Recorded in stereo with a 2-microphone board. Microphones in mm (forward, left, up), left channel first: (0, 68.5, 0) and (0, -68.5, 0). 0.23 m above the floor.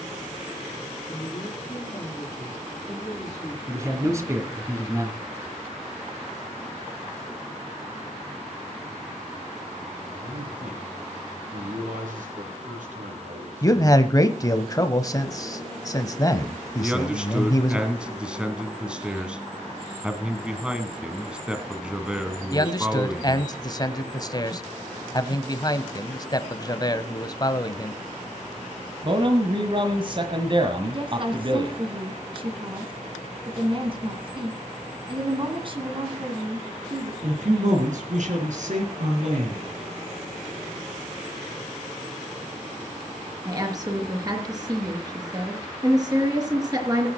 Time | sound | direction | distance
1.1 | a woman speaking | 25° left (ahead or behind) | 5.5 m
3.7 | a man speaking | 20° right (ahead or behind) | 2.5 m
10.2 | a man speaking | 70° right (ahead or behind) | 6 m
13.6 | a man speaking | 25° left (ahead or behind) | 1.0 m
16.8 | a man speaking | 5° right (ahead or behind) | 2 m
22.5 | a man speaking | 30° left (ahead or behind) | 1.0 m
29.0 | a man speaking | 40° right (ahead or behind) | 1.6 m
30.9 | a woman speaking | 40° right (ahead or behind) | 2.5 m
37.2 | a man speaking | 65° right (ahead or behind) | 3.5 m
43.5 | a woman speaking | 30° right (ahead or behind) | 4 m